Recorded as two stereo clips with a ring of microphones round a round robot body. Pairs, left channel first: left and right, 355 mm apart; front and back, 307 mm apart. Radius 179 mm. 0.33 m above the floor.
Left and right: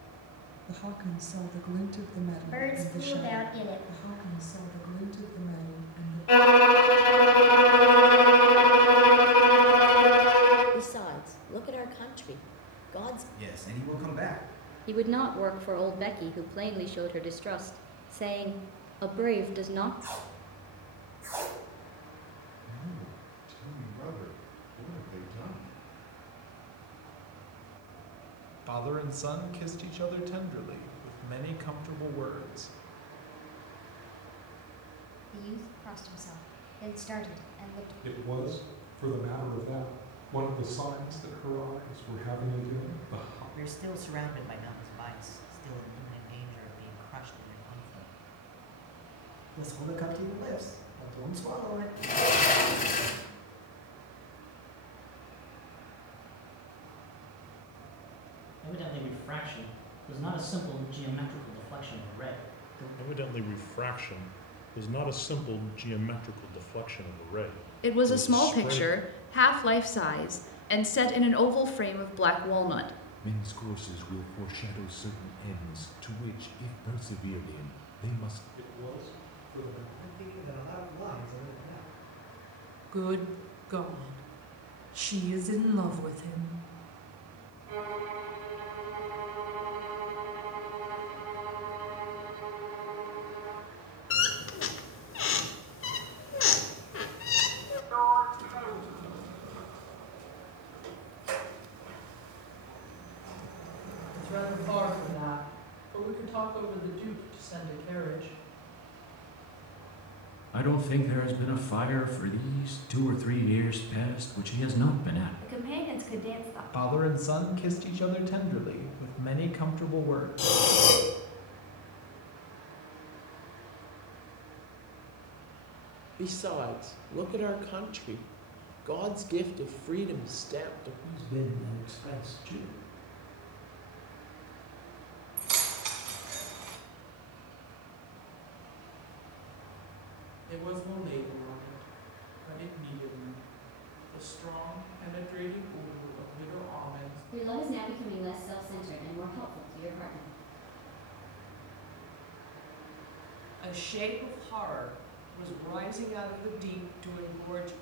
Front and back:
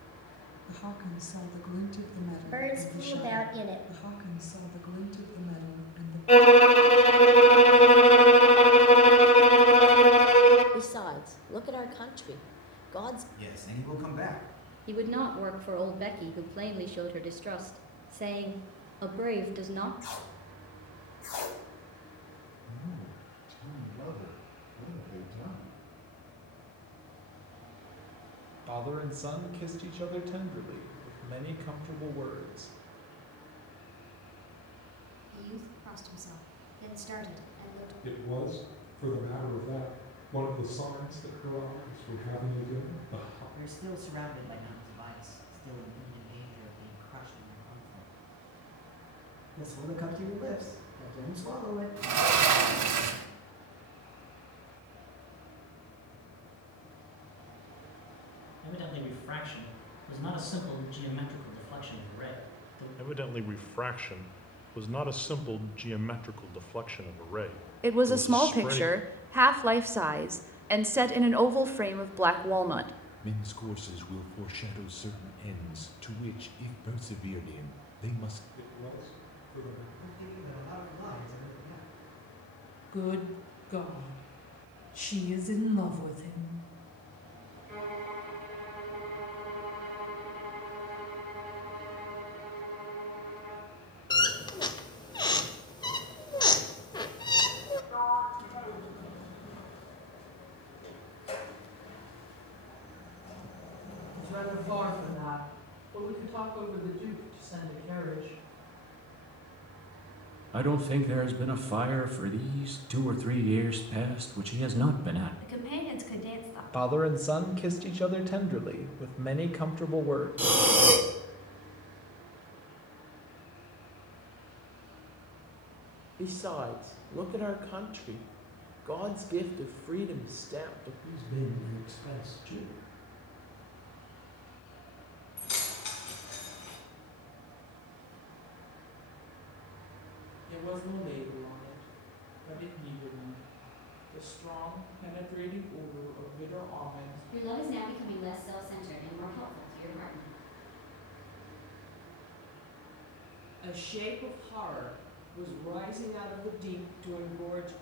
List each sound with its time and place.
0.7 s a woman speaking: 30° right, 1.9 m
2.5 s a woman speaking: 105° left, 2 m
3.9 s a woman speaking: 35° left, 2 m
6.3 s a violin: 65° left, 1.6 m
10.7 s a woman speaking: 55° left, 1.0 m
13.4 s a man speaking: 30° right, 2.5 m
14.9 s a woman speaking: 135° right, 1.0 m
20.0 s tape being pulled: 5° right, 1.8 m
22.6 s a man speaking: 65° right, 7 m
28.7 s a man speaking: 110° right, 1.9 m
35.3 s a woman speaking: straight behind, 2 m
38.0 s a man speaking: 65° right, 2.5 m
43.5 s a man speaking: 105° right, 2.5 m
49.6 s a man speaking: 95° right, 4 m
52.0 s a sliding door: 160° left, 1.6 m
58.6 s a man speaking: 5° right, 3 m
63.0 s a man speaking: 80° left, 1.0 m
67.8 s a woman speaking: 105° left, 1.0 m
73.2 s a man speaking: 35° left, 1.0 m
78.5 s a man speaking: 40° right, 5 m
80.0 s a man speaking: 55° right, 8.5 m
82.9 s a woman speaking: 60° right, 1.8 m
87.7 s a violin: 90° right, 3 m
94.1 s a squeak: 70° left, 1.0 m
97.9 s a sliding door: 70° right, 1.1 m
104.2 s a woman speaking: 105° right, 7.5 m
110.5 s a man speaking: 115° left, 1.4 m
115.4 s a woman speaking: 5° right, 3 m
116.7 s a man speaking: 90° left, 1.2 m
120.4 s breathing: 95° left, 1.6 m
126.2 s a woman speaking: 105° right, 1.1 m
131.0 s a man speaking: 50° right, 3.5 m
135.4 s keys jangling: 55° right, 2 m
140.5 s a woman speaking: 75° right, 5 m
147.3 s a woman speaking: 10° right, 5.5 m
153.6 s a woman speaking: 105° right, 3.5 m